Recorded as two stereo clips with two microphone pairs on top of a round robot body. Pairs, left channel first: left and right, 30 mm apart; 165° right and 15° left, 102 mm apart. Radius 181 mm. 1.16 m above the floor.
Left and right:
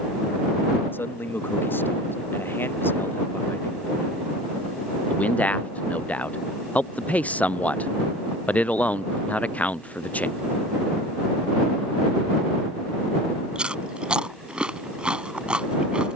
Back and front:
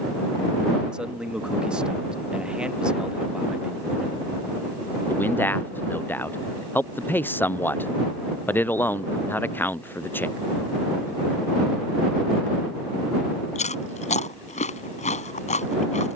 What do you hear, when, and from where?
0.9 s a man speaking: 100° left
5.1 s a man speaking: 125° left
13.6 s chewing: 155° right